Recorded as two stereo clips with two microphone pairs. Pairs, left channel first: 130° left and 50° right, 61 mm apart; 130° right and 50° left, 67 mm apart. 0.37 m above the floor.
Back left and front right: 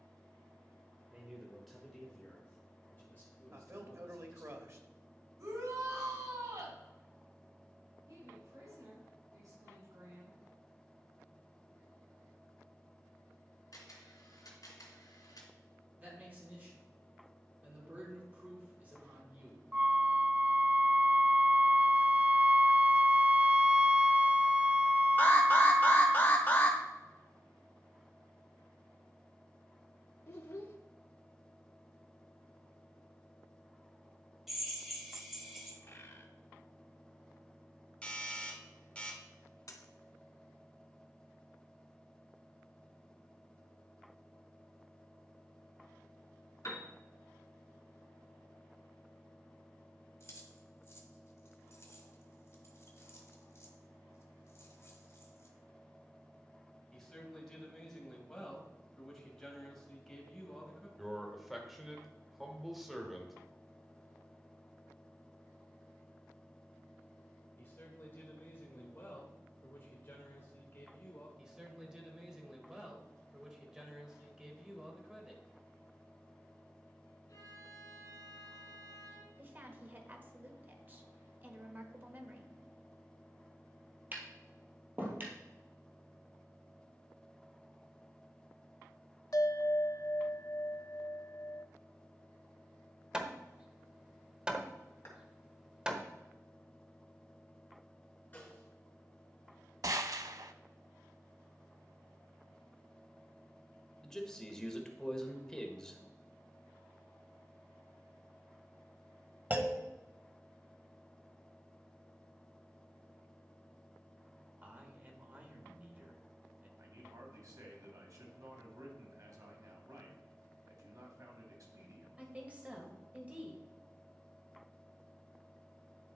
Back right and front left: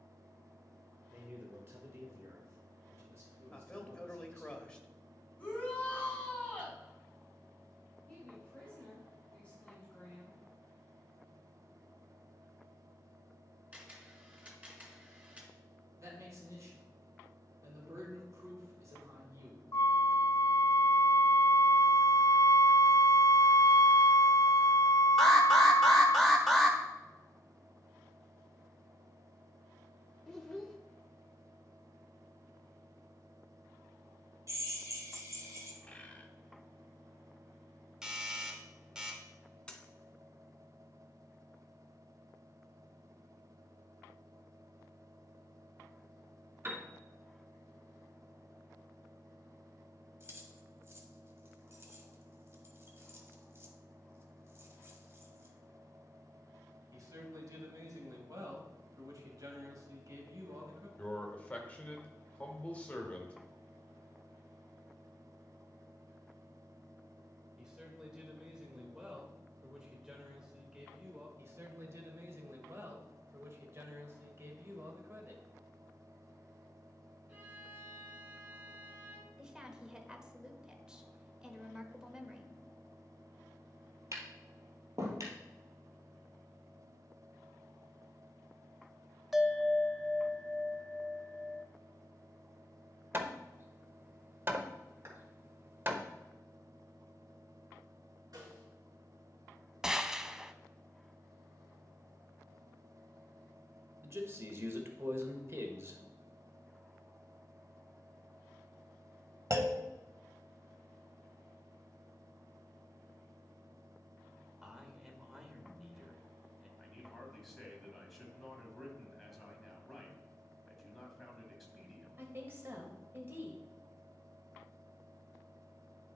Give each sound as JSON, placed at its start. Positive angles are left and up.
{"t": 1.1, "sound": "a man speaking", "azimuth_deg": 10, "distance_m": 1.0}
{"t": 3.5, "sound": "a man speaking", "azimuth_deg": -60, "distance_m": 1.3}
{"t": 5.4, "sound": "a shout", "azimuth_deg": -65, "distance_m": 2.5}
{"t": 8.1, "sound": "a woman speaking", "azimuth_deg": -60, "distance_m": 3.5}
{"t": 13.7, "sound": "a camera shutter", "azimuth_deg": 120, "distance_m": 2.5}
{"t": 16.0, "sound": "a man speaking", "azimuth_deg": 15, "distance_m": 3.5}
{"t": 19.7, "sound": "a flute", "azimuth_deg": -115, "distance_m": 0.6}
{"t": 25.2, "sound": "an alarm", "azimuth_deg": 140, "distance_m": 1.5}
{"t": 30.3, "sound": "a child speaking", "azimuth_deg": 150, "distance_m": 0.5}
{"t": 34.5, "sound": "a drill", "azimuth_deg": 40, "distance_m": 2.0}
{"t": 35.8, "sound": "a bird", "azimuth_deg": 165, "distance_m": 1.1}
{"t": 38.0, "sound": "a doorbell", "azimuth_deg": 105, "distance_m": 1.2}
{"t": 39.7, "sound": "a dropped coin", "azimuth_deg": 155, "distance_m": 0.9}
{"t": 46.6, "sound": "a piano", "azimuth_deg": 100, "distance_m": 2.5}
{"t": 50.2, "sound": "keys jangling", "azimuth_deg": 95, "distance_m": 1.4}
{"t": 56.9, "sound": "a man speaking", "azimuth_deg": 50, "distance_m": 2.5}
{"t": 61.0, "sound": "a man speaking", "azimuth_deg": -130, "distance_m": 1.3}
{"t": 67.6, "sound": "a man speaking", "azimuth_deg": 120, "distance_m": 1.6}
{"t": 71.4, "sound": "a man speaking", "azimuth_deg": 30, "distance_m": 1.9}
{"t": 77.3, "sound": "a violin", "azimuth_deg": 115, "distance_m": 1.8}
{"t": 79.4, "sound": "a woman speaking", "azimuth_deg": -20, "distance_m": 1.3}
{"t": 84.1, "sound": "tapping", "azimuth_deg": 10, "distance_m": 2.0}
{"t": 89.3, "sound": "a bell", "azimuth_deg": 135, "distance_m": 0.6}
{"t": 93.1, "sound": "hammering", "azimuth_deg": 20, "distance_m": 0.9}
{"t": 95.0, "sound": "a clap", "azimuth_deg": 90, "distance_m": 2.5}
{"t": 98.3, "sound": "a snare drum", "azimuth_deg": 70, "distance_m": 3.5}
{"t": 99.8, "sound": "a gunshot", "azimuth_deg": -30, "distance_m": 0.5}
{"t": 104.0, "sound": "a man speaking", "azimuth_deg": 55, "distance_m": 1.3}
{"t": 109.5, "sound": "a clunk", "azimuth_deg": 10, "distance_m": 0.9}
{"t": 114.6, "sound": "a man speaking", "azimuth_deg": -25, "distance_m": 1.5}
{"t": 116.8, "sound": "a man speaking", "azimuth_deg": -40, "distance_m": 2.5}
{"t": 122.2, "sound": "a woman speaking", "azimuth_deg": 10, "distance_m": 2.0}